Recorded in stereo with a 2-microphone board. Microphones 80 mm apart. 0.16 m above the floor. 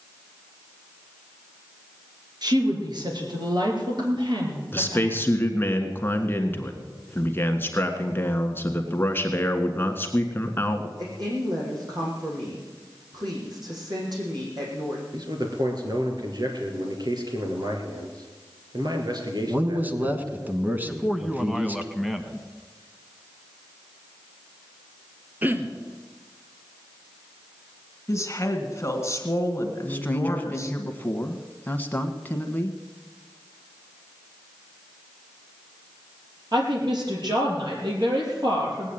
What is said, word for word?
She would be such a delightful companion The for us. spacesuited man climbed into it and began strapping down so that the rush of air would not sweep him outward. If any letters come for me, please to send to me at your These were the points known and conjectured when the case came into my hands. In my investigation, one was left at the mercy Before you and I left command. His head felt swollen and Stranger's enormous. Been here before? Asked Doc timidly. I think Mister John Knightley very far from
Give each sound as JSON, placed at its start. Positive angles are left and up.
{"t": 2.4, "sound": "a woman speaking", "side_deg": -60, "distance_m": 3.5}
{"t": 4.7, "sound": "a man speaking", "side_deg": 25, "distance_m": 1.5}
{"t": 11.0, "sound": "a woman speaking", "side_deg": -55, "distance_m": 6.0}
{"t": 15.1, "sound": "a man speaking", "side_deg": -60, "distance_m": 3.0}
{"t": 19.5, "sound": "a man speaking", "side_deg": -20, "distance_m": 1.3}
{"t": 20.9, "sound": "a man speaking", "side_deg": 0, "distance_m": 1.0}
{"t": 25.4, "sound": "throat clearing", "side_deg": -25, "distance_m": 1.1}
{"t": 28.1, "sound": "a woman speaking", "side_deg": 35, "distance_m": 2.0}
{"t": 29.8, "sound": "a man speaking", "side_deg": 20, "distance_m": 1.4}
{"t": 36.5, "sound": "a woman speaking", "side_deg": -60, "distance_m": 4.0}